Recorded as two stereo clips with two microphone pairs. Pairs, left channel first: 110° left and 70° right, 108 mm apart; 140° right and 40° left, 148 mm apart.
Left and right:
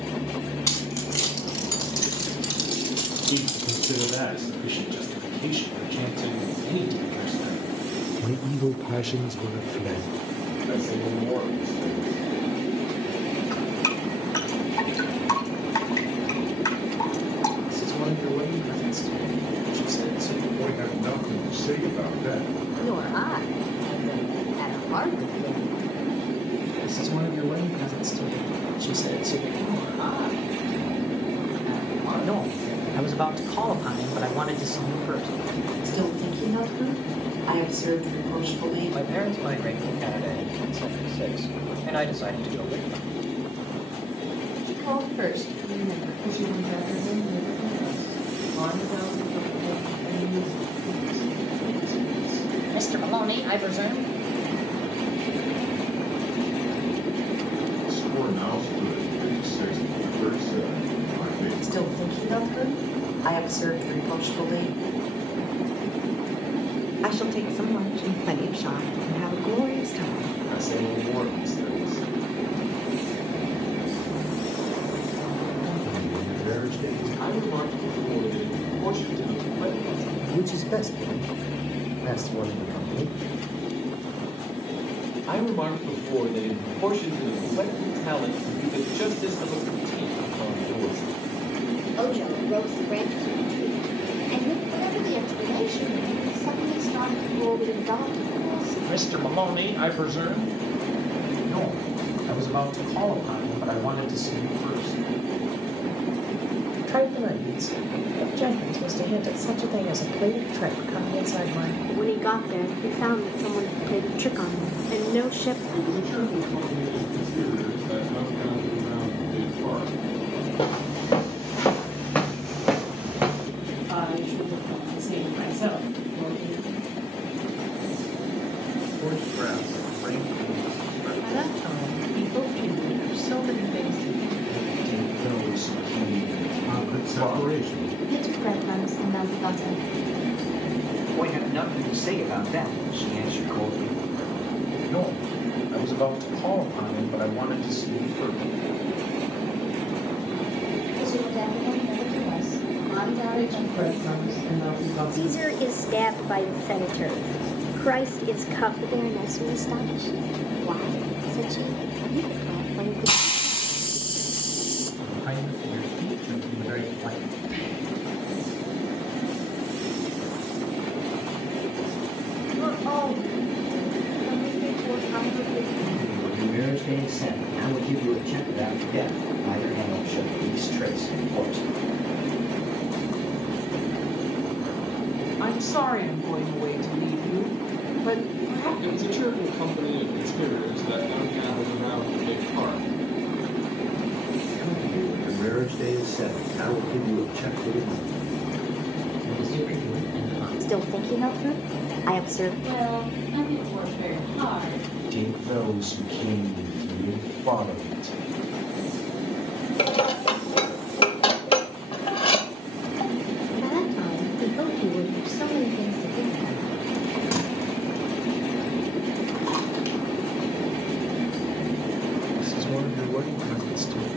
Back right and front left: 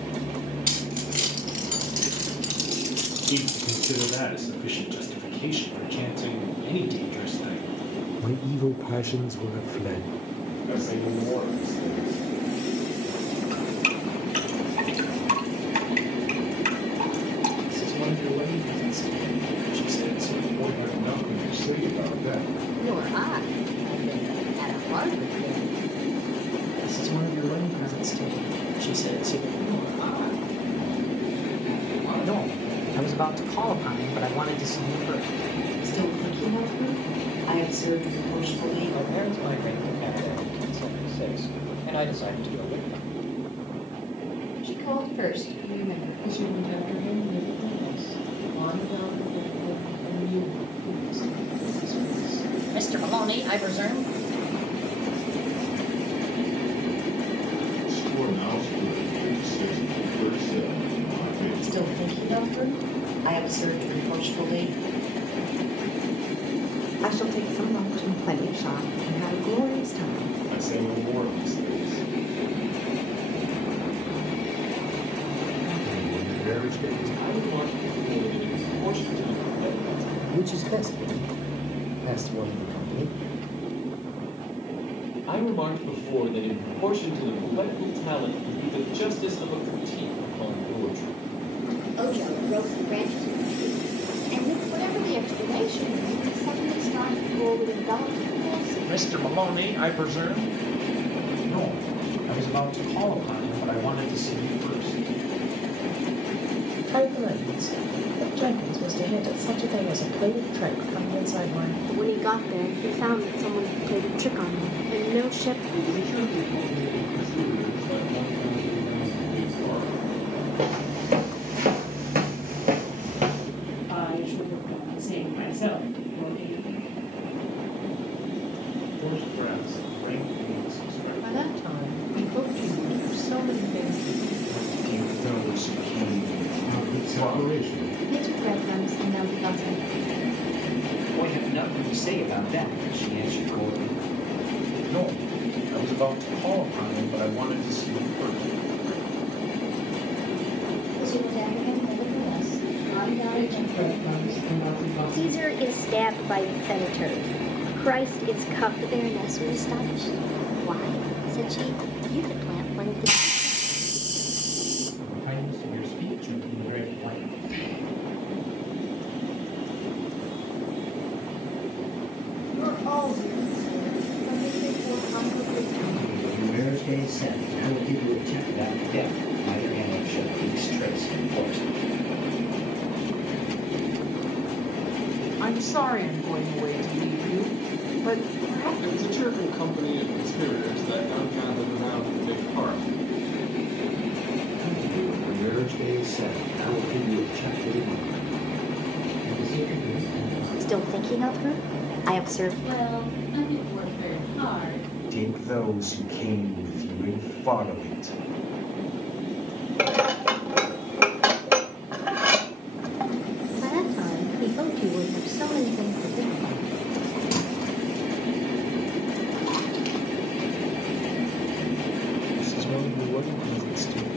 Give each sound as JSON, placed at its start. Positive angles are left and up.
{"t": 0.7, "sound": "keys jangling", "azimuth_deg": 50, "distance_m": 3.0}
{"t": 3.2, "sound": "a man speaking", "azimuth_deg": -100, "distance_m": 2.5}
{"t": 8.2, "sound": "a man speaking", "azimuth_deg": -155, "distance_m": 0.8}
{"t": 10.7, "sound": "a man speaking", "azimuth_deg": -130, "distance_m": 3.0}
{"t": 13.5, "sound": "dripping", "azimuth_deg": 50, "distance_m": 6.5}
{"t": 17.7, "sound": "a man speaking", "azimuth_deg": 55, "distance_m": 4.5}
{"t": 20.6, "sound": "a man speaking", "azimuth_deg": 5, "distance_m": 5.0}
{"t": 22.8, "sound": "a woman speaking", "azimuth_deg": 70, "distance_m": 1.5}
{"t": 26.8, "sound": "a man speaking", "azimuth_deg": -115, "distance_m": 2.5}
{"t": 29.6, "sound": "a woman speaking", "azimuth_deg": -115, "distance_m": 6.5}
{"t": 32.2, "sound": "a man speaking", "azimuth_deg": -135, "distance_m": 1.3}
{"t": 35.8, "sound": "a woman speaking", "azimuth_deg": -100, "distance_m": 6.5}
{"t": 38.9, "sound": "a man speaking", "azimuth_deg": -155, "distance_m": 2.5}
{"t": 44.6, "sound": "a woman speaking", "azimuth_deg": -120, "distance_m": 3.0}
{"t": 46.2, "sound": "a woman speaking", "azimuth_deg": -135, "distance_m": 3.0}
{"t": 52.7, "sound": "a man speaking", "azimuth_deg": -15, "distance_m": 2.5}
{"t": 57.9, "sound": "a man speaking", "azimuth_deg": -110, "distance_m": 7.5}
{"t": 61.6, "sound": "a woman speaking", "azimuth_deg": 50, "distance_m": 5.5}
{"t": 67.0, "sound": "a woman speaking", "azimuth_deg": -140, "distance_m": 1.2}
{"t": 70.5, "sound": "a man speaking", "azimuth_deg": 55, "distance_m": 3.5}
{"t": 75.6, "sound": "a man speaking", "azimuth_deg": -25, "distance_m": 2.5}
{"t": 77.2, "sound": "a man speaking", "azimuth_deg": 55, "distance_m": 4.5}
{"t": 80.2, "sound": "a man speaking", "azimuth_deg": 55, "distance_m": 1.5}
{"t": 85.3, "sound": "a man speaking", "azimuth_deg": -170, "distance_m": 2.5}
{"t": 92.0, "sound": "a woman speaking", "azimuth_deg": 15, "distance_m": 6.5}
{"t": 94.7, "sound": "a woman speaking", "azimuth_deg": -15, "distance_m": 3.0}
{"t": 98.8, "sound": "a man speaking", "azimuth_deg": -20, "distance_m": 1.6}
{"t": 101.5, "sound": "a man speaking", "azimuth_deg": -115, "distance_m": 3.0}
{"t": 106.9, "sound": "a woman speaking", "azimuth_deg": -15, "distance_m": 1.4}
{"t": 111.9, "sound": "a woman speaking", "azimuth_deg": 75, "distance_m": 0.8}
{"t": 115.7, "sound": "a man speaking", "azimuth_deg": -135, "distance_m": 5.5}
{"t": 120.6, "sound": "footsteps", "azimuth_deg": 70, "distance_m": 2.5}
{"t": 123.9, "sound": "a woman speaking", "azimuth_deg": -120, "distance_m": 6.5}
{"t": 129.0, "sound": "a man speaking", "azimuth_deg": -140, "distance_m": 4.5}
{"t": 131.2, "sound": "a woman speaking", "azimuth_deg": 10, "distance_m": 3.0}
{"t": 134.8, "sound": "a man speaking", "azimuth_deg": -105, "distance_m": 3.0}
{"t": 136.7, "sound": "a man speaking", "azimuth_deg": -125, "distance_m": 6.5}
{"t": 138.1, "sound": "a woman speaking", "azimuth_deg": 55, "distance_m": 3.0}
{"t": 141.2, "sound": "a man speaking", "azimuth_deg": -145, "distance_m": 3.0}
{"t": 144.9, "sound": "a man speaking", "azimuth_deg": 65, "distance_m": 2.0}
{"t": 151.0, "sound": "a woman speaking", "azimuth_deg": -115, "distance_m": 7.5}
{"t": 153.3, "sound": "a woman speaking", "azimuth_deg": -115, "distance_m": 7.0}
{"t": 155.1, "sound": "a woman speaking", "azimuth_deg": 155, "distance_m": 0.8}
{"t": 158.8, "sound": "a woman speaking", "azimuth_deg": -50, "distance_m": 1.1}
{"t": 163.1, "sound": "a hiss", "azimuth_deg": 75, "distance_m": 1.0}
{"t": 165.0, "sound": "a man speaking", "azimuth_deg": 5, "distance_m": 6.5}
{"t": 167.4, "sound": "whispering", "azimuth_deg": -135, "distance_m": 7.0}
{"t": 172.5, "sound": "a woman speaking", "azimuth_deg": -165, "distance_m": 1.6}
{"t": 175.8, "sound": "a man speaking", "azimuth_deg": -140, "distance_m": 7.5}
{"t": 178.5, "sound": "a man speaking", "azimuth_deg": -125, "distance_m": 6.5}
{"t": 185.4, "sound": "a woman speaking", "azimuth_deg": 155, "distance_m": 1.9}
{"t": 188.8, "sound": "a man speaking", "azimuth_deg": -90, "distance_m": 3.0}
{"t": 194.6, "sound": "a man speaking", "azimuth_deg": 5, "distance_m": 5.0}
{"t": 199.2, "sound": "a man speaking", "azimuth_deg": -140, "distance_m": 6.5}
{"t": 200.6, "sound": "a woman speaking", "azimuth_deg": 130, "distance_m": 0.8}
{"t": 202.6, "sound": "a woman speaking", "azimuth_deg": -100, "distance_m": 5.0}
{"t": 205.1, "sound": "a man speaking", "azimuth_deg": -75, "distance_m": 2.5}
{"t": 209.8, "sound": "dishes clattering", "azimuth_deg": 110, "distance_m": 1.2}
{"t": 213.6, "sound": "a woman speaking", "azimuth_deg": 85, "distance_m": 1.4}
{"t": 216.9, "sound": "a bell", "azimuth_deg": -130, "distance_m": 3.0}
{"t": 222.4, "sound": "a man speaking", "azimuth_deg": -140, "distance_m": 1.0}